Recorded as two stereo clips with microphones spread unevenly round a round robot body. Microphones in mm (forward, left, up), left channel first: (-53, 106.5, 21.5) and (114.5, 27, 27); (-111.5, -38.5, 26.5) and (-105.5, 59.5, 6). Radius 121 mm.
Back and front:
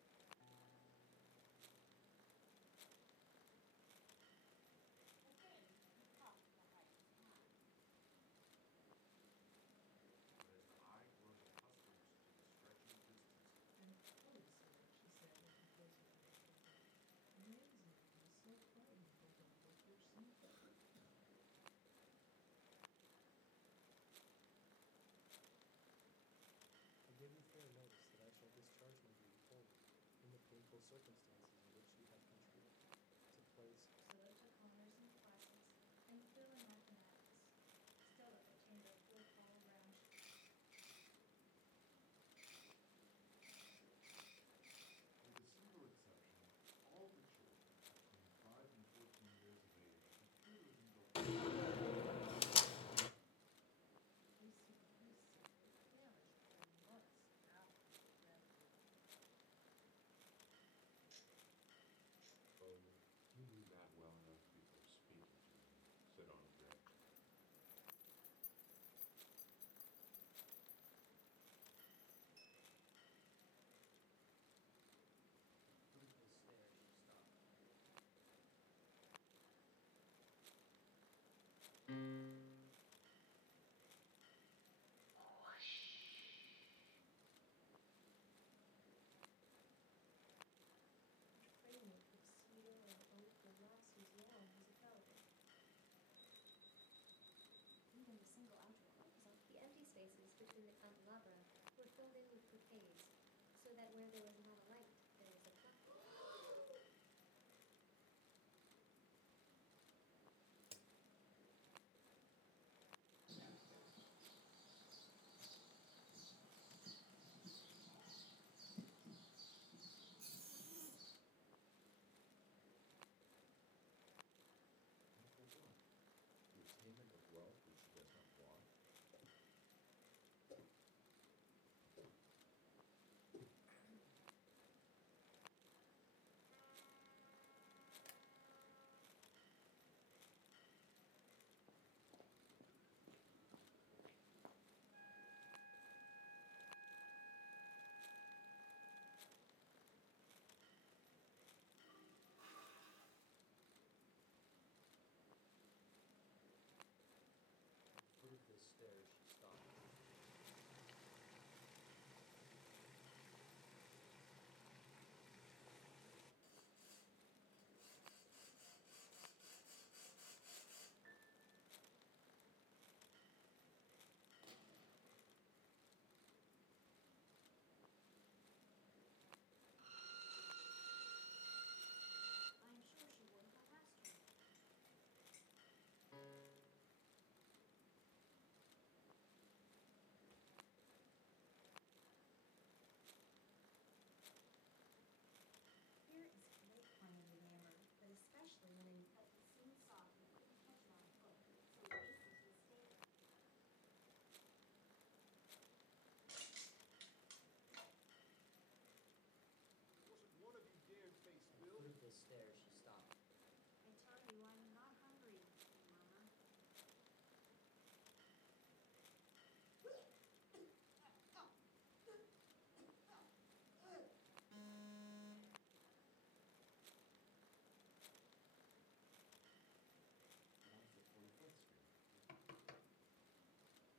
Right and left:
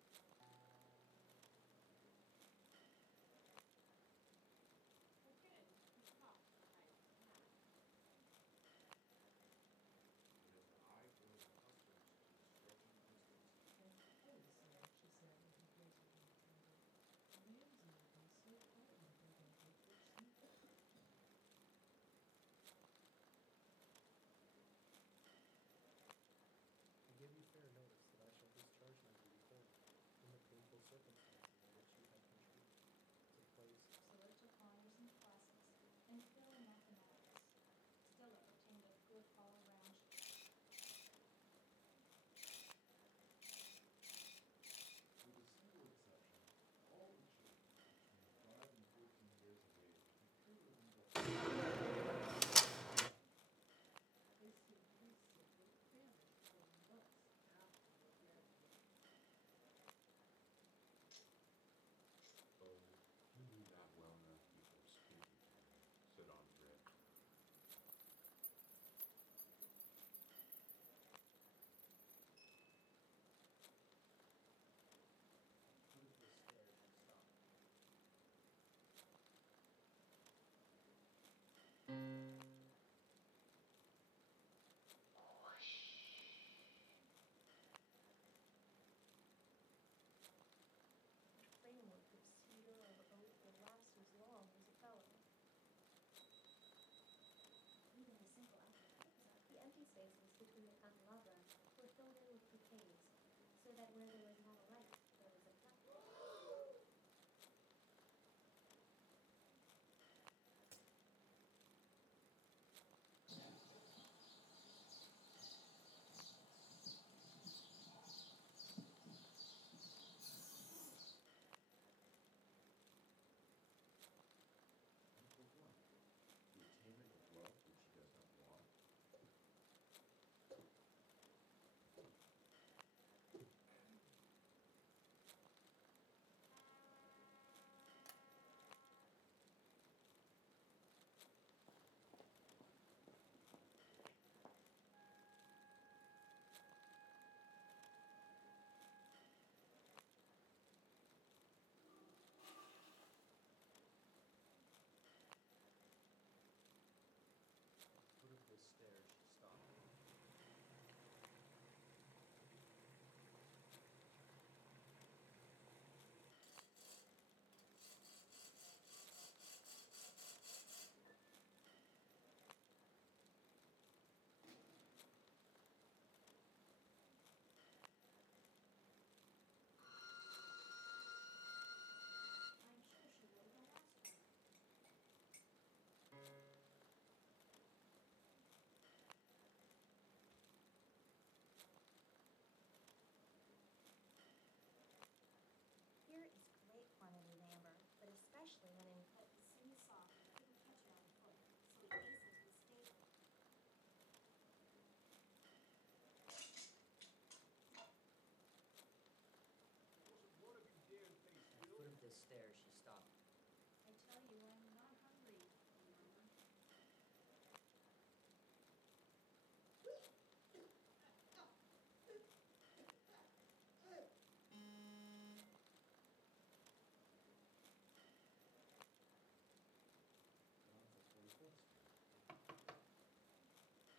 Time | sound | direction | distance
0.4 | a guitar | 135° left | 1.0 m
5.2 | a woman speaking | 35° left | 3 m
10.4 | a man speaking | 50° left | 3.5 m
13.8 | a woman speaking | 30° right | 3.5 m
20.4 | a cough | 30° right | 3.5 m
27.1 | a man speaking | 105° left | 0.9 m
34.0 | a woman speaking | 55° right | 2.5 m
40.1 | a camera shutter | 110° right | 0.5 m
45.2 | a man speaking | 55° left | 3.5 m
51.1 | a door slam | 165° left | 0.6 m
54.4 | a woman speaking | 45° left | 2 m
61.1 | ticking | 70° right | 1.6 m
62.6 | a man speaking | 80° right | 1.2 m
66.9 | a zipper | 160° left | 0.7 m
72.4 | a clink | 10° right | 3 m
75.7 | a man speaking | 40° right | 1.8 m
81.9 | a piano | 130° left | 1.8 m
85.2 | a whoosh | 60° right | 2.5 m
91.3 | a woman speaking | 175° right | 1.9 m
96.2 | an alarm clock | 50° left | 3.5 m
97.9 | a woman speaking | 45° left | 3 m
99.5 | a woman speaking | 10° right | 1.2 m
105.8 | breathing | 35° right | 3 m
110.6 | a crack | 30° left | 1.1 m
113.3 | a bird | 90° right | 1.7 m
120.2 | a zipper | 50° right | 1.1 m
125.2 | a man speaking | 30° left | 1.7 m
129.1 | a whoosh | 105° left | 1.5 m
133.7 | throat clearing | 75° left | 1.3 m
136.5 | a trumpet | 75° right | 2.0 m
138.1 | tapping | 120° left | 1.2 m
141.7 | footsteps | 110° right | 0.9 m
144.9 | a flute | 15° left | 0.6 m
151.8 | a toilet flushing | 55° right | 1.6 m
157.9 | a man speaking | 100° left | 1.2 m
159.5 | boiling | 70° left | 0.6 m
166.4 | sawing | 125° right | 1.9 m
171.1 | a piano | 45° right | 1.4 m
174.4 | a gunshot | 35° left | 1.3 m
179.8 | a violin | 45° right | 0.5 m
182.6 | a woman speaking | 55° left | 3.5 m
184.0 | cutlery clinking | 155° left | 1.4 m
186.1 | a piano | 100° left | 0.7 m
190.3 | a thud | 55° left | 3 m
196.1 | a woman speaking | straight behind | 1.6 m
199.1 | a woman speaking | 110° right | 2.5 m
201.9 | a piano | 120° left | 3 m
206.3 | crushing | 15° right | 3 m
210.0 | a man speaking | 60° left | 1.5 m
211.5 | a man speaking | 160° left | 1.4 m
213.8 | a woman speaking | 55° left | 3.5 m
219.8 | a shout | 50° left | 4 m
224.5 | an alarm | 50° right | 2.5 m
230.6 | a man speaking | 40° left | 3 m
232.3 | knocking | 150° left | 1.3 m